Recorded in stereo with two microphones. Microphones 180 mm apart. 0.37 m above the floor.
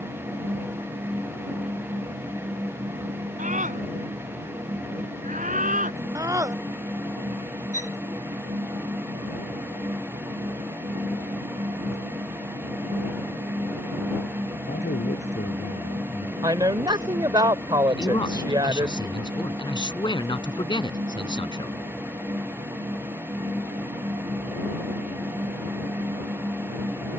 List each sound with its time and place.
3.4 s a scream: 45° right (ahead or behind); by 6.0 s 50° right (ahead or behind)
6.2 s a scream: 20° right (ahead or behind)
7.7 s a violin: 45° right (ahead or behind)
14.7 s a man speaking: 75° left (ahead or behind)
16.4 s a woman speaking: 25° right (ahead or behind)
18.0 s a man speaking: 25° left (ahead or behind)